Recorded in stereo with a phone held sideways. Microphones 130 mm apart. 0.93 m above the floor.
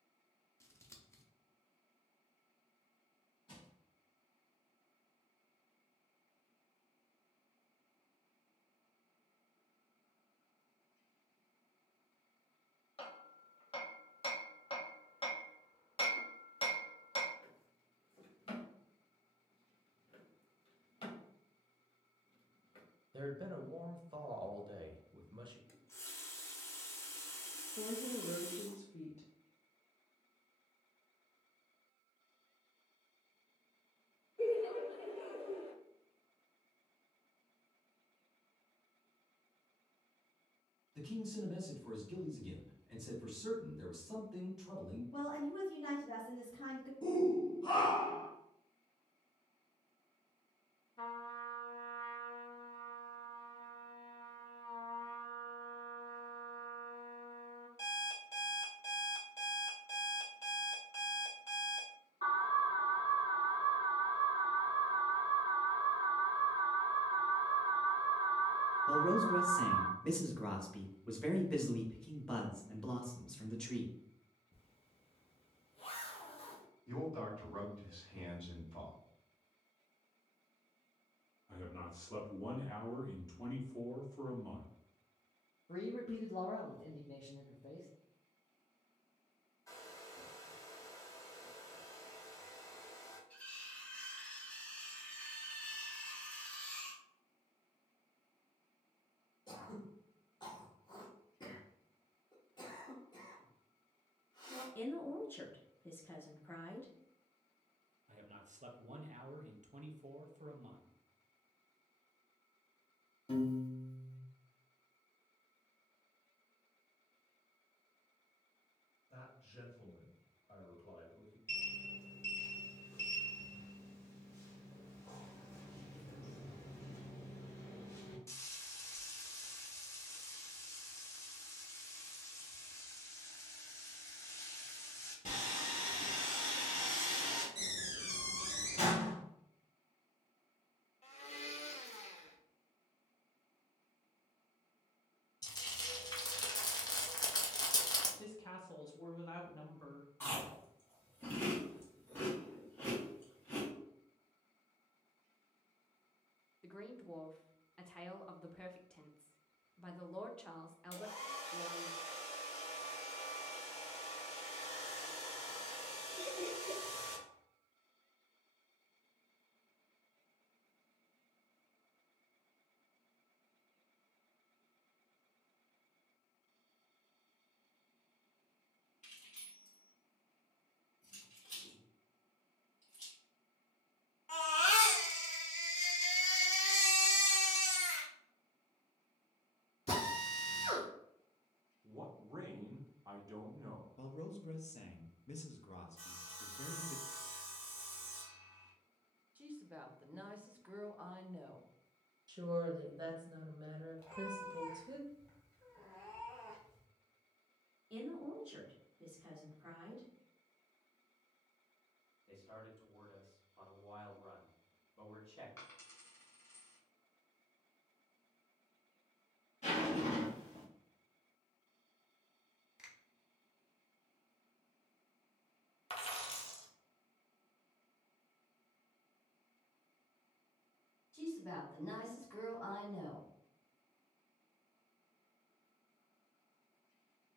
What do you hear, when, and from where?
0.6 s scissors: 20° left (ahead or behind), 0.5 m
3.5 s crushing: 35° left (ahead or behind), 1.8 m
13.0 s hammering: 45° left (ahead or behind), 0.7 m
17.4 s a drawer: 45° left (ahead or behind), 1.0 m
23.1 s a man speaking: 40° right (ahead or behind), 0.6 m
25.7 s a running tap: 20° left (ahead or behind), 0.5 m
27.8 s a woman speaking: 60° left (ahead or behind), 0.5 m
34.4 s laughter: 50° left (ahead or behind), 1.2 m
41.0 s a man speaking: 5° right (ahead or behind), 1.6 m
45.1 s a woman speaking: 35° left (ahead or behind), 1.2 m
47.0 s a shout: 35° left (ahead or behind), 0.7 m
51.0 s a trumpet: 35° left (ahead or behind), 0.5 m
57.8 s an alarm clock: 25° left (ahead or behind), 1.4 m
62.2 s an alarm: 60° left (ahead or behind), 1.8 m
68.9 s a man speaking: 5° left (ahead or behind), 0.9 m
74.5 s a zipper: 45° left (ahead or behind), 0.6 m
76.9 s a man speaking: 70° left (ahead or behind), 1.9 m
81.5 s a man speaking: 25° left (ahead or behind), 0.9 m
85.7 s a man speaking: 65° left (ahead or behind), 0.6 m
89.7 s a hair dryer: 25° left (ahead or behind), 0.6 m
93.3 s cutlery clinking: 10° left (ahead or behind), 0.7 m
99.5 s throat clearing: 35° left (ahead or behind), 1.0 m
104.8 s a woman speaking: 15° left (ahead or behind), 0.6 m
108.1 s a man speaking: 70° right (ahead or behind), 0.6 m
113.3 s a piano: 45° left (ahead or behind), 0.8 m
119.1 s a man speaking: 55° left (ahead or behind), 1.6 m
121.5 s a sliding door: 20° left (ahead or behind), 1.2 m
128.3 s frying: 20° left (ahead or behind), 0.6 m
135.2 s sawing: 75° left (ahead or behind), 1.2 m
137.6 s a door slam: 55° left (ahead or behind), 1.2 m
141.0 s a blender: 60° left (ahead or behind), 0.6 m
145.4 s frying: 30° left (ahead or behind), 0.6 m
148.2 s a woman speaking: 30° left (ahead or behind), 0.6 m
150.2 s chewing: 15° left (ahead or behind), 1.2 m
156.6 s a woman speaking: 5° left (ahead or behind), 0.5 m
160.9 s a hair dryer: 55° left (ahead or behind), 0.9 m
166.2 s laughter: 15° left (ahead or behind), 0.8 m
179.0 s keys jangling: 70° left (ahead or behind), 1.7 m
184.3 s a baby crying: 65° left (ahead or behind), 0.9 m
189.9 s a drill: 55° left (ahead or behind), 1.8 m
191.8 s a man speaking: 30° right (ahead or behind), 0.7 m
194.0 s a man speaking: 60° left (ahead or behind), 0.6 m
196.0 s sawing: 60° left (ahead or behind), 1.9 m
199.3 s a woman speaking: 10° right (ahead or behind), 0.5 m
202.3 s a woman speaking: 35° right (ahead or behind), 0.8 m
204.0 s a cat meowing: 20° left (ahead or behind), 2.0 m
207.9 s a woman speaking: 10° right (ahead or behind), 1.4 m
212.3 s a man speaking: 45° left (ahead or behind), 1.4 m
215.6 s a dropped coin: 20° left (ahead or behind), 1.4 m
219.6 s a zipper: 65° left (ahead or behind), 1.0 m
222.8 s a finger snap: 5° right (ahead or behind), 1.0 m
225.9 s a dropped coin: 50° left (ahead or behind), 0.6 m
231.1 s a woman speaking: 20° left (ahead or behind), 1.7 m